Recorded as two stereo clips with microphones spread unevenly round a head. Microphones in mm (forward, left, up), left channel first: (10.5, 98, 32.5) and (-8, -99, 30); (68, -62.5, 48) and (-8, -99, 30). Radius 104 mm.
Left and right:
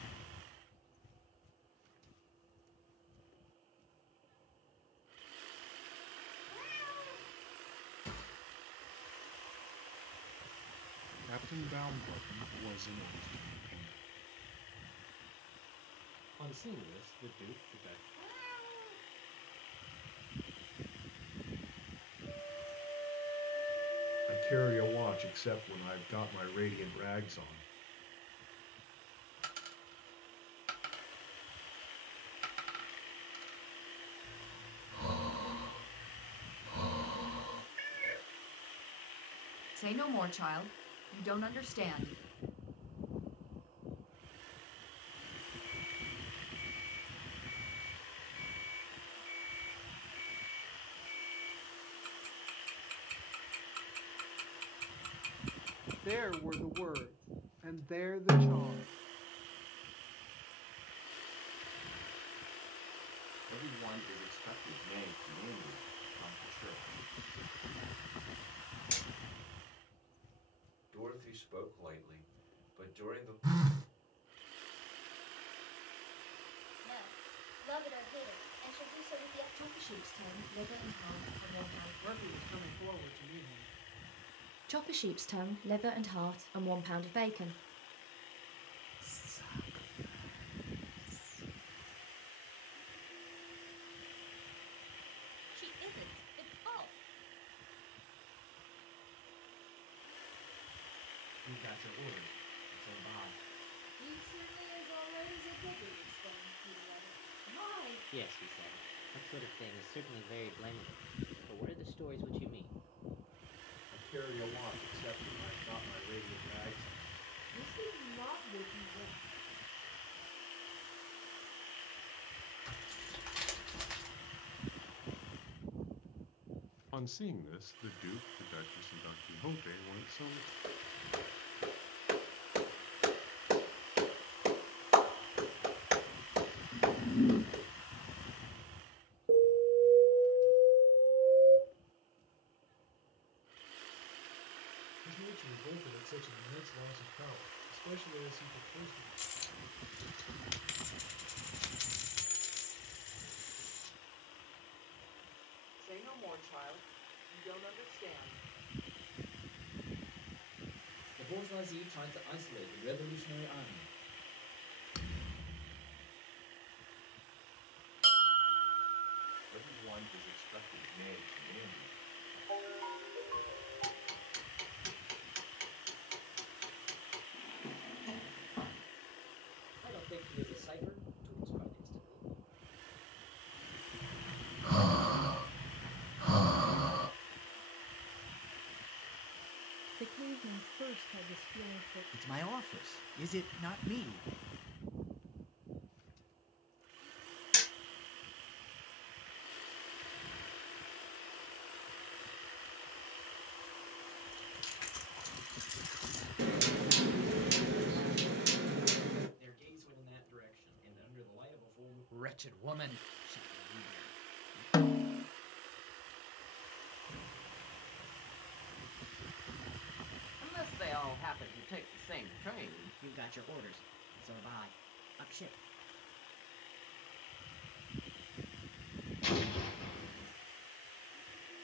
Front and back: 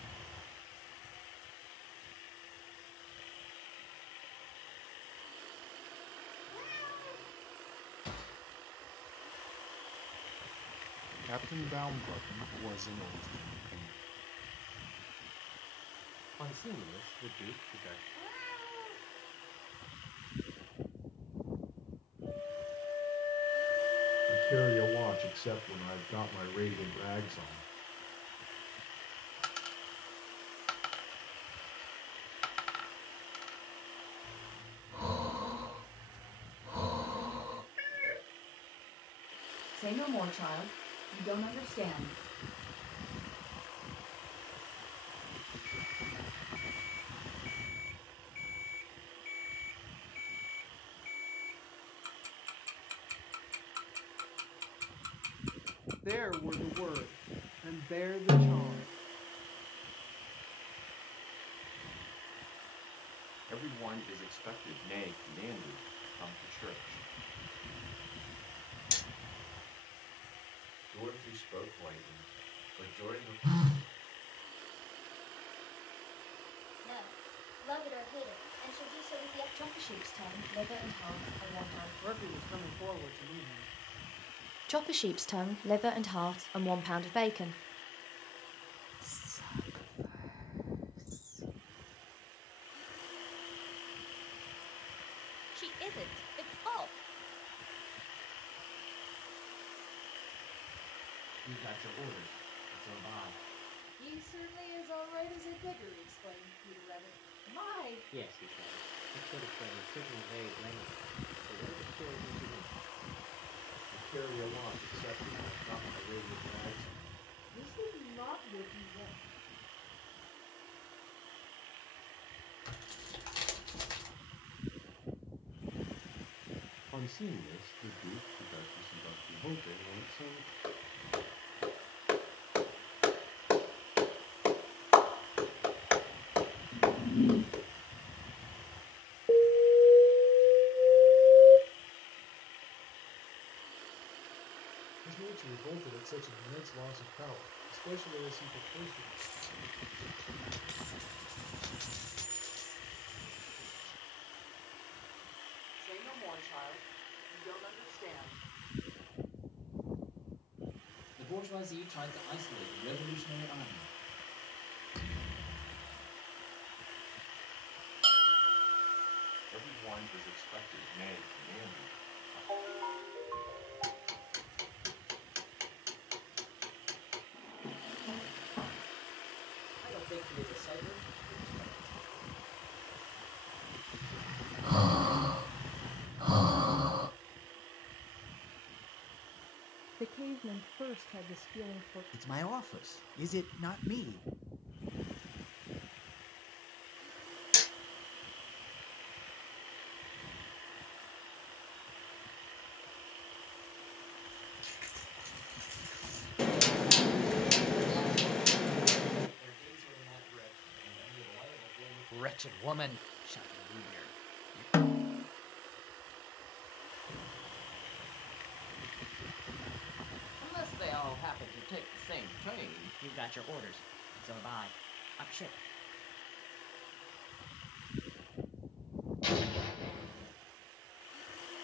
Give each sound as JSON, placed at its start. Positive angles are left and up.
{"t": 6.5, "sound": "a cat meowing", "azimuth_deg": 0, "distance_m": 2.0}
{"t": 8.1, "sound": "a gunshot", "azimuth_deg": 10, "distance_m": 2.5}
{"t": 11.3, "sound": "a man speaking", "azimuth_deg": -120, "distance_m": 0.6}
{"t": 16.4, "sound": "a man speaking", "azimuth_deg": -50, "distance_m": 1.1}
{"t": 18.1, "sound": "a cat meowing", "azimuth_deg": -40, "distance_m": 1.7}
{"t": 22.2, "sound": "a flute", "azimuth_deg": 5, "distance_m": 2.5}
{"t": 24.3, "sound": "a man speaking", "azimuth_deg": 55, "distance_m": 0.9}
{"t": 29.4, "sound": "a dropped coin", "azimuth_deg": -50, "distance_m": 0.7}
{"t": 34.2, "sound": "breathing", "azimuth_deg": -95, "distance_m": 2.5}
{"t": 37.8, "sound": "a cat meowing", "azimuth_deg": -105, "distance_m": 0.9}
{"t": 39.8, "sound": "a woman speaking", "azimuth_deg": 75, "distance_m": 0.9}
{"t": 45.6, "sound": "an alarm clock", "azimuth_deg": -55, "distance_m": 3.0}
{"t": 52.0, "sound": "ticking", "azimuth_deg": -105, "distance_m": 1.1}
{"t": 56.0, "sound": "a woman speaking", "azimuth_deg": -170, "distance_m": 0.6}
{"t": 58.3, "sound": "a snare drum", "azimuth_deg": -175, "distance_m": 0.5}
{"t": 63.5, "sound": "a man speaking", "azimuth_deg": -75, "distance_m": 1.6}
{"t": 68.9, "sound": "hammering", "azimuth_deg": 0, "distance_m": 3.0}
{"t": 70.9, "sound": "a man speaking", "azimuth_deg": -25, "distance_m": 3.0}
{"t": 73.4, "sound": "a phone buzzing", "azimuth_deg": -165, "distance_m": 0.6}
{"t": 76.8, "sound": "a woman speaking", "azimuth_deg": -25, "distance_m": 3.0}
{"t": 79.5, "sound": "a woman speaking", "azimuth_deg": -65, "distance_m": 3.0}
{"t": 82.0, "sound": "a man speaking", "azimuth_deg": -100, "distance_m": 1.2}
{"t": 84.7, "sound": "a woman speaking", "azimuth_deg": -80, "distance_m": 0.7}
{"t": 89.0, "sound": "whispering", "azimuth_deg": -115, "distance_m": 2.5}
{"t": 95.5, "sound": "a woman speaking", "azimuth_deg": -70, "distance_m": 0.6}
{"t": 101.5, "sound": "a man speaking", "azimuth_deg": -100, "distance_m": 1.4}
{"t": 104.0, "sound": "a woman speaking", "azimuth_deg": -30, "distance_m": 3.0}
{"t": 108.1, "sound": "a man speaking", "azimuth_deg": 140, "distance_m": 0.6}
{"t": 113.9, "sound": "a man speaking", "azimuth_deg": -10, "distance_m": 2.5}
{"t": 117.5, "sound": "a woman speaking", "azimuth_deg": 10, "distance_m": 1.4}
{"t": 122.7, "sound": "tearing paper", "azimuth_deg": -10, "distance_m": 1.9}
{"t": 126.9, "sound": "a man speaking", "azimuth_deg": 70, "distance_m": 0.5}
{"t": 130.6, "sound": "a clap", "azimuth_deg": -40, "distance_m": 3.5}
{"t": 136.7, "sound": "a whoosh", "azimuth_deg": 10, "distance_m": 0.8}
{"t": 139.3, "sound": "an alarm", "azimuth_deg": -55, "distance_m": 1.2}
{"t": 145.1, "sound": "a man speaking", "azimuth_deg": -115, "distance_m": 1.3}
{"t": 149.2, "sound": "a dropped coin", "azimuth_deg": 100, "distance_m": 0.9}
{"t": 155.8, "sound": "a woman speaking", "azimuth_deg": -20, "distance_m": 3.0}
{"t": 161.2, "sound": "a man speaking", "azimuth_deg": -20, "distance_m": 2.5}
{"t": 164.9, "sound": "a thud", "azimuth_deg": 85, "distance_m": 0.7}
{"t": 168.0, "sound": "a bell", "azimuth_deg": -145, "distance_m": 0.9}
{"t": 169.5, "sound": "a man speaking", "azimuth_deg": -55, "distance_m": 2.5}
{"t": 172.5, "sound": "a ringtone", "azimuth_deg": -95, "distance_m": 1.6}
{"t": 173.8, "sound": "ticking", "azimuth_deg": -95, "distance_m": 2.5}
{"t": 177.3, "sound": "a drawer", "azimuth_deg": 25, "distance_m": 0.6}
{"t": 179.8, "sound": "a man speaking", "azimuth_deg": -30, "distance_m": 3.0}
{"t": 184.0, "sound": "breathing", "azimuth_deg": -120, "distance_m": 1.7}
{"t": 190.0, "sound": "a woman speaking", "azimuth_deg": -120, "distance_m": 0.5}
{"t": 192.1, "sound": "a man speaking", "azimuth_deg": -10, "distance_m": 0.5}
{"t": 197.5, "sound": "hammering", "azimuth_deg": 0, "distance_m": 1.8}
{"t": 204.3, "sound": "chewing", "azimuth_deg": 135, "distance_m": 0.6}
{"t": 206.4, "sound": "knocking", "azimuth_deg": -55, "distance_m": 0.8}
{"t": 209.4, "sound": "a man speaking", "azimuth_deg": -50, "distance_m": 3.5}
{"t": 212.1, "sound": "a man speaking", "azimuth_deg": -60, "distance_m": 0.6}
{"t": 214.7, "sound": "a snare drum", "azimuth_deg": 60, "distance_m": 0.5}
{"t": 217.1, "sound": "an explosion", "azimuth_deg": -55, "distance_m": 2.0}
{"t": 220.4, "sound": "a woman speaking", "azimuth_deg": 0, "distance_m": 1.0}
{"t": 223.0, "sound": "a man speaking", "azimuth_deg": -55, "distance_m": 1.1}
{"t": 229.2, "sound": "an explosion", "azimuth_deg": 20, "distance_m": 1.6}